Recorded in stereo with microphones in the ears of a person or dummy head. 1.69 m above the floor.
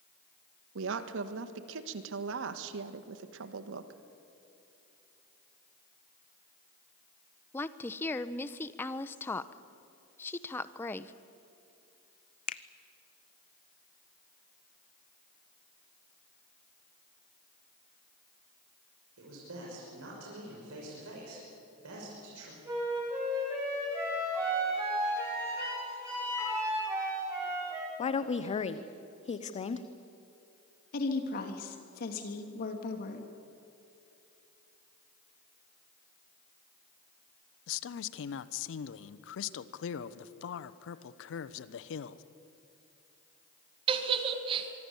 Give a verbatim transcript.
We ought to have left the kitchen till last, she added with a troubled look. Like to hear Missy Alice talk. She talk grave. It was best not to meet him face to face. Best to try. Why don't we hurry? He exclaimed. At any price, says he, word by word. The stars came out singly and crystal clear over the far purple curves of the hills.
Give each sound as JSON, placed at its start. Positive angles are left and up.
{"t": 0.8, "sound": "a woman speaking", "side_deg": -65, "distance_m": 1.6}
{"t": 7.5, "sound": "a woman speaking", "side_deg": 15, "distance_m": 0.9}
{"t": 12.5, "sound": "a finger snap", "side_deg": 35, "distance_m": 0.7}
{"t": 19.2, "sound": "a man speaking", "side_deg": -85, "distance_m": 6.0}
{"t": 22.6, "sound": "a flute", "side_deg": -20, "distance_m": 9.5}
{"t": 28.0, "sound": "a woman speaking", "side_deg": 30, "distance_m": 0.9}
{"t": 30.9, "sound": "a woman speaking", "side_deg": 55, "distance_m": 3.0}
{"t": 37.7, "sound": "a man speaking", "side_deg": 75, "distance_m": 1.1}
{"t": 43.9, "sound": "a giggle", "side_deg": -25, "distance_m": 2.0}